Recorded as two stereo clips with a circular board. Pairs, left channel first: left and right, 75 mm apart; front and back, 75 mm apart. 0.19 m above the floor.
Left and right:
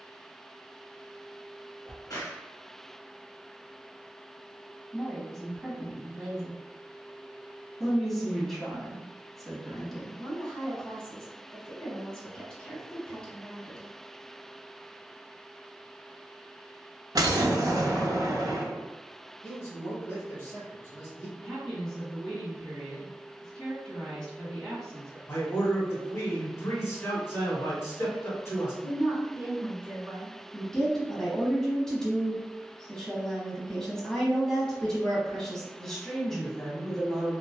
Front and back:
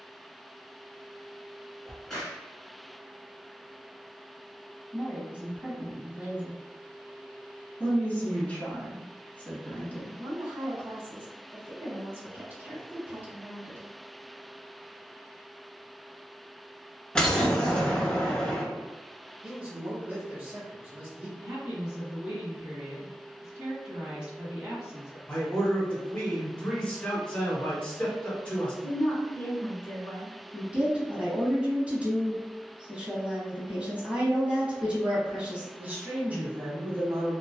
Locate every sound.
1.9 s a crack: 85° left, 1.8 m
4.9 s a woman speaking: 155° left, 1.0 m
7.8 s a woman speaking: 5° left, 1.0 m
10.2 s a woman speaking: 160° left, 1.1 m
17.1 s an explosion: 75° right, 0.6 m
19.4 s a man speaking: 120° left, 1.6 m
21.4 s a woman speaking: 145° left, 1.3 m
25.3 s a man speaking: 65° left, 1.8 m
28.8 s a woman speaking: 50° right, 1.4 m
30.5 s a woman speaking: 155° left, 1.1 m
35.8 s a woman speaking: 165° left, 1.2 m